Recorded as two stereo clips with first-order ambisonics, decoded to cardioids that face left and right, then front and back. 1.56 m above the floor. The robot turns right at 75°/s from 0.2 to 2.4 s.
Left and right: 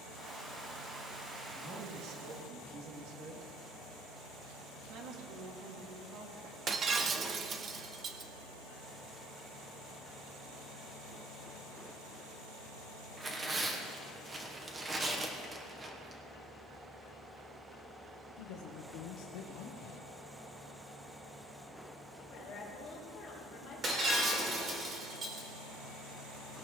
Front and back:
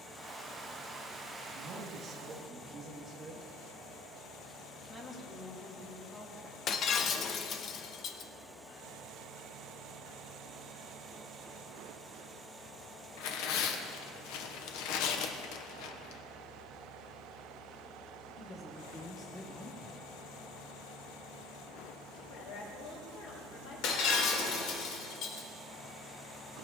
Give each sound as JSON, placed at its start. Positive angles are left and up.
{"t": 1.5, "sound": "a man speaking", "azimuth_deg": -160, "distance_m": 3.5}
{"t": 4.9, "sound": "a woman speaking", "azimuth_deg": -65, "distance_m": 3.0}
{"t": 6.7, "sound": "breaking glass", "azimuth_deg": -35, "distance_m": 0.9}
{"t": 13.2, "sound": "tearing paper", "azimuth_deg": -15, "distance_m": 1.4}
{"t": 18.4, "sound": "a man speaking", "azimuth_deg": 75, "distance_m": 1.1}
{"t": 22.2, "sound": "a woman speaking", "azimuth_deg": 15, "distance_m": 6.5}
{"t": 23.8, "sound": "breaking glass", "azimuth_deg": -25, "distance_m": 3.0}